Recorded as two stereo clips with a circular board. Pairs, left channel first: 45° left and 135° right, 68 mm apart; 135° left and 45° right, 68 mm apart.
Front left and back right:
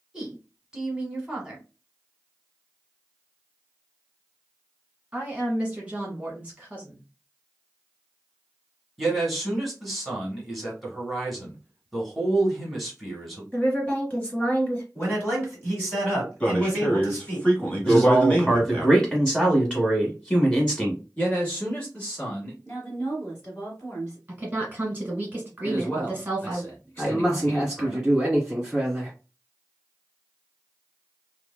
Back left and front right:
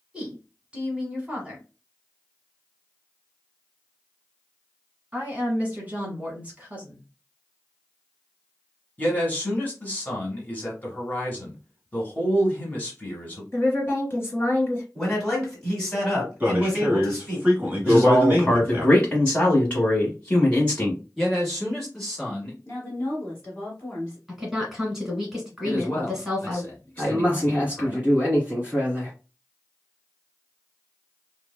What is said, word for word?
He? Do you mean your father? I am Mister John Morton's cousin. Yet as soon as the sun is at the horizon, the whole hemisphere is The riverbank is lined with When at length he sat up and was Scottish able to terriers speak. frequently go by the name part of the that. great and salutary human instinct. Yet as soon as the sun now the noblest of all forms. I could not come to the weakest agreement well, with the self I, I mustn't ask you to do anything further.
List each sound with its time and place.
0.1 s a woman speaking: 70° right, 1.0 m
5.1 s a woman speaking: 80° right, 1.1 m
9.0 s a man speaking: 130° left, 1.1 m
13.5 s a woman speaking: 100° left, 1.7 m
14.9 s a man speaking: 60° left, 1.9 m
16.4 s a man speaking: 10° right, 1.2 m
17.9 s a woman speaking: 100° left, 1.0 m
21.2 s a man speaking: 45° left, 1.0 m
22.6 s a woman speaking: 80° left, 1.3 m
24.3 s a woman speaking: 120° right, 1.3 m
25.6 s a man speaking: 80° left, 1.4 m
27.0 s a man speaking: 60° right, 1.8 m